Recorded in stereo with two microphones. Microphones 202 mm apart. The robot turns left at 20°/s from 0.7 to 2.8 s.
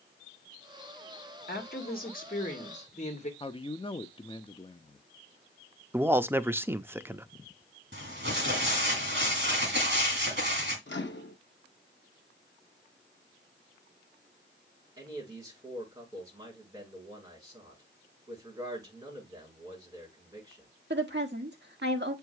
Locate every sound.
1.5 s a woman speaking: 55° left (ahead or behind), 1.7 m; by 3.3 s 35° left (ahead or behind), 1.7 m
3.4 s a man speaking: 25° left (ahead or behind), 0.5 m
5.9 s a man speaking: 10° right (ahead or behind), 0.5 m
7.9 s crumpling: 60° right (ahead or behind), 2 m
10.9 s a microwave: 60° left (ahead or behind), 0.8 m
15.0 s a man speaking: 15° right (ahead or behind), 7 m
20.9 s a woman speaking: 60° right (ahead or behind), 1.3 m